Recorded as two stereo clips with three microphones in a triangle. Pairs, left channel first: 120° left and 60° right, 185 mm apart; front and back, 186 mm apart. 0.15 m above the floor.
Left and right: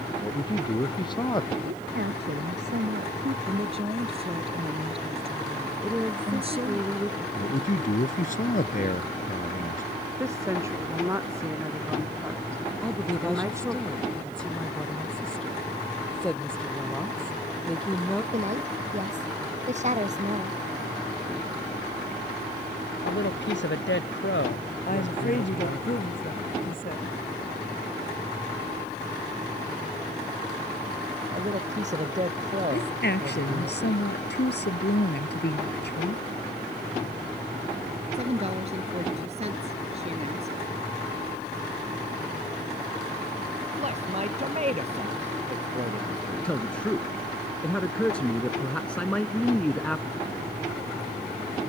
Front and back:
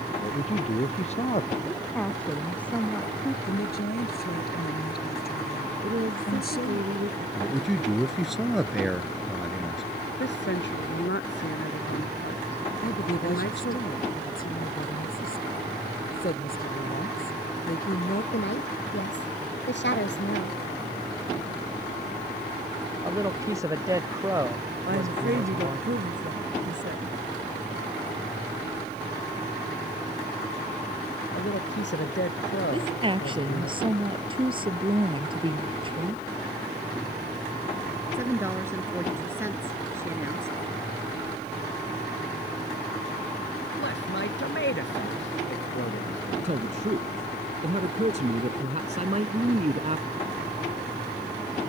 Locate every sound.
0.2 s a man speaking: 55° left
1.6 s a woman speaking: 85° right
3.5 s a woman speaking: 10° right
5.8 s a woman speaking: 140° right
7.4 s a man speaking: 90° left
10.2 s a woman speaking: 15° left
12.8 s a woman speaking: 35° left
18.3 s a woman speaking: 10° right
23.0 s a man speaking: 105° left
24.9 s a woman speaking: 160° left
31.3 s a man speaking: 10° right
32.7 s a woman speaking: 120° left
38.1 s a woman speaking: 105° right
43.8 s a man speaking: 5° right
46.4 s a man speaking: 160° right